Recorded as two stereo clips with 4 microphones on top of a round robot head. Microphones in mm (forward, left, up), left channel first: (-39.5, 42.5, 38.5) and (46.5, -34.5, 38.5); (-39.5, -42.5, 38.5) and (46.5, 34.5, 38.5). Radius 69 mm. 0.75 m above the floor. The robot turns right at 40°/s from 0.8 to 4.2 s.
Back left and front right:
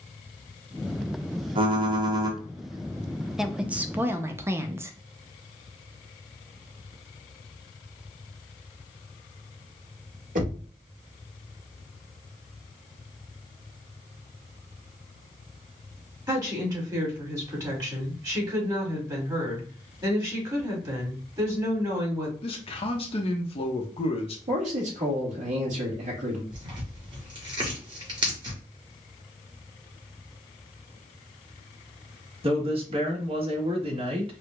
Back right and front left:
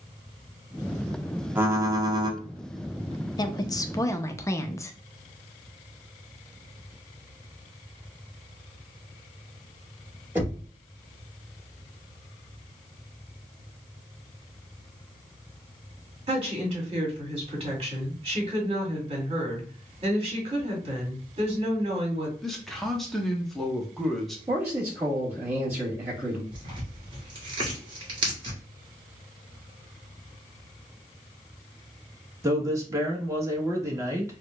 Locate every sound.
1.6 s typing on a keyboard: 25° right, 0.8 m; by 2.4 s 10° left, 0.8 m
3.4 s a woman speaking: 125° right, 0.5 m; by 4.9 s 95° right, 0.5 m
10.3 s knocking: 30° right, 2.5 m
16.3 s a woman speaking: 15° left, 2 m
22.4 s a man speaking: 135° left, 0.8 m
24.5 s a man speaking: 30° right, 2 m
26.5 s tearing paper: 5° left, 1.8 m
32.4 s a man speaking: 15° right, 1.2 m